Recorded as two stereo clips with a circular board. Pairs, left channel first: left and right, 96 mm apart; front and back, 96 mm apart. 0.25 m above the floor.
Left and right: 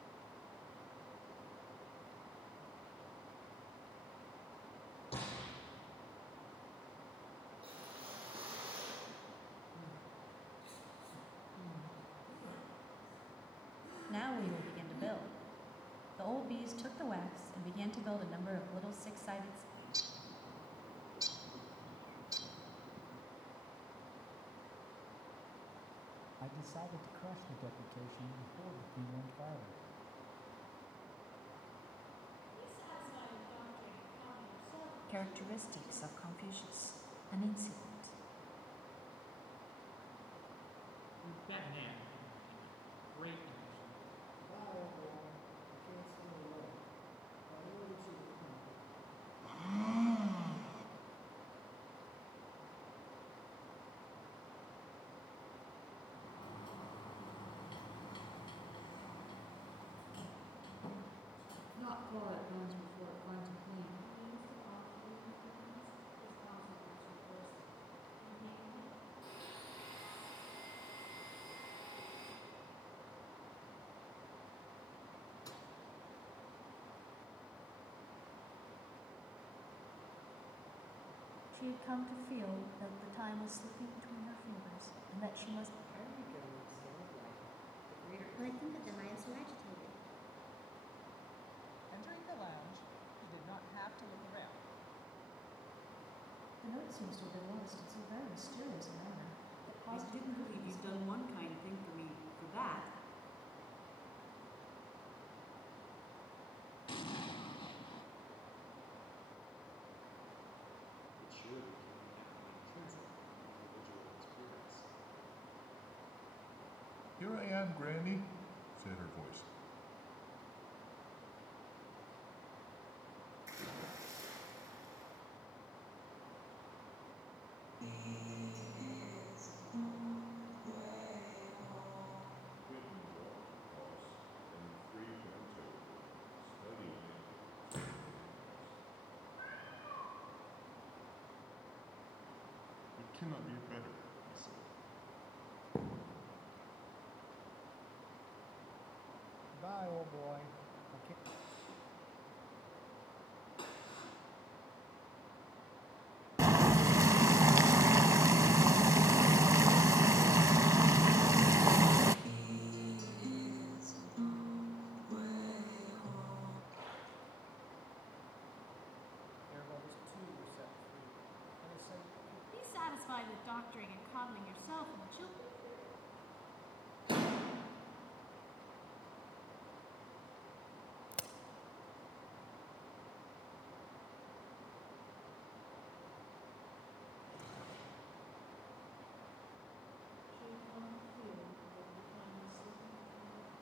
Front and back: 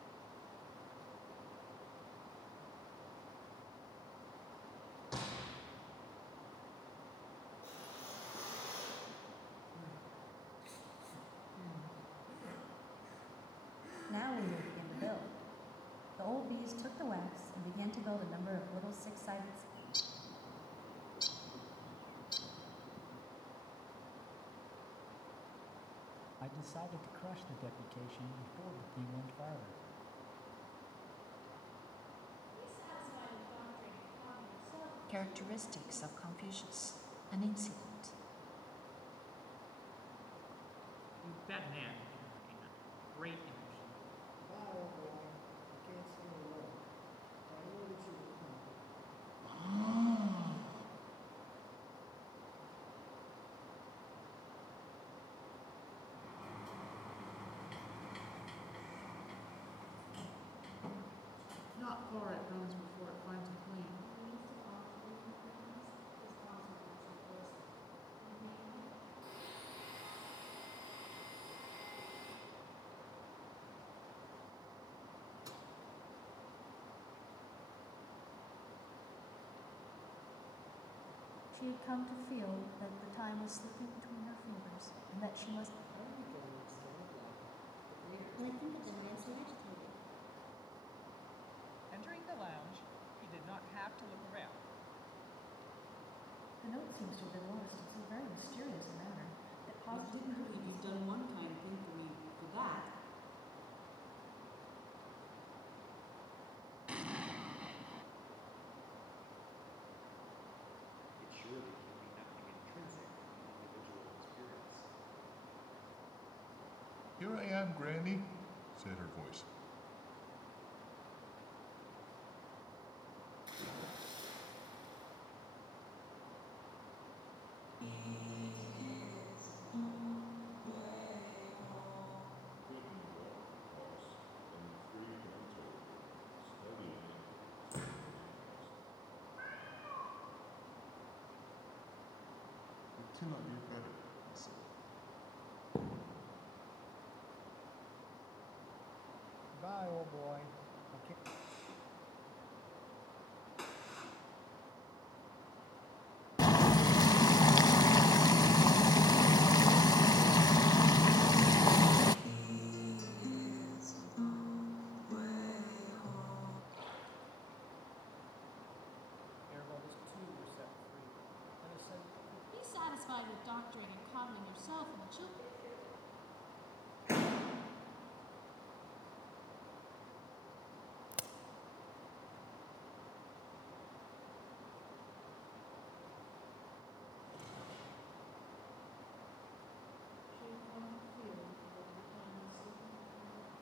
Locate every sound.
5.1 s a gunshot: 85° left, 8 m
7.6 s a whoosh: 65° right, 5.5 m
9.8 s crying: 85° left, 3.5 m
14.1 s a woman speaking: 170° right, 1.6 m
19.7 s a bird: 40° right, 1.0 m
26.4 s a man speaking: 95° right, 1.1 m
32.6 s a woman speaking: 115° left, 6.5 m
35.1 s a woman speaking: 75° left, 1.0 m
41.2 s a man speaking: 95° left, 2 m
44.4 s a man speaking: 95° left, 5.5 m
49.4 s a blender: 175° right, 1.9 m
56.1 s a sliding door: 95° left, 1.4 m
61.8 s a woman speaking: 85° right, 3 m
64.0 s a woman speaking: 125° left, 7.5 m
69.2 s a blender: 125° left, 9.5 m
75.5 s a microwave: 135° left, 1.9 m
81.5 s a woman speaking: 40° right, 1.9 m
85.8 s a man speaking: 165° right, 5.5 m
88.4 s a woman speaking: 175° right, 3.5 m
91.9 s a woman speaking: 105° left, 1.2 m
96.6 s a woman speaking: 70° right, 2 m
99.9 s a woman speaking: 155° left, 3 m
106.9 s an explosion: 105° left, 0.6 m
111.2 s a man speaking: 105° left, 4 m
117.2 s a man speaking: 105° left, 1.0 m
123.5 s a splash: 145° right, 3 m
127.8 s a guitar: 35° right, 3 m
132.7 s a man speaking: 25° left, 4.5 m
137.7 s a door slam: 60° left, 5 m
139.4 s a cat meowing: 105° left, 9 m
143.0 s a man speaking: 20° right, 2 m
145.8 s a thud: 40° left, 4 m
149.5 s a man speaking: 130° right, 1.0 m
151.2 s a gunshot: 90° left, 2.5 m
156.4 s boiling: 40° right, 0.5 m
162.2 s a guitar: 55° right, 0.6 m
166.7 s a splash: 145° right, 5 m
169.5 s a man speaking: 130° right, 1.8 m
172.5 s a woman speaking: 160° left, 1.8 m
175.4 s a door slam: 120° right, 3.5 m
181.1 s a crack: 140° left, 0.7 m
187.1 s a drawer: 135° left, 7.5 m
190.3 s a woman speaking: 75° right, 6.5 m